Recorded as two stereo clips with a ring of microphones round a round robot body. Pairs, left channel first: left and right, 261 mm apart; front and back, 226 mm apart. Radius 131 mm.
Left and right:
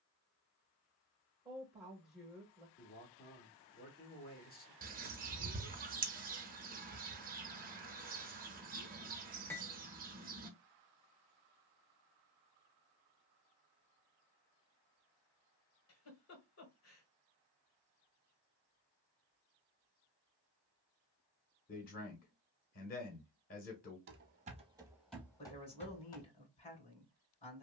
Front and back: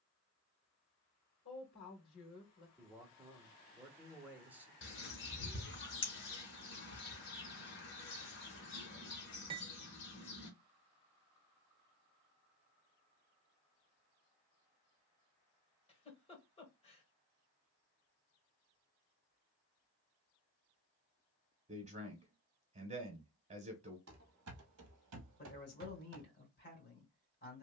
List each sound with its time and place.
1.4 s a woman speaking: 5° right, 1.5 m
2.8 s a man speaking: 105° left, 1.1 m
4.8 s a bird: 35° right, 0.8 m
9.5 s cutlery clinking: 160° left, 0.6 m
15.9 s a giggle: 60° left, 1.2 m
21.7 s a man speaking: 135° left, 1.2 m
24.1 s running footsteps: 135° right, 0.8 m; by 26.2 s 145° left, 1.1 m
25.4 s a man speaking: 30° left, 2 m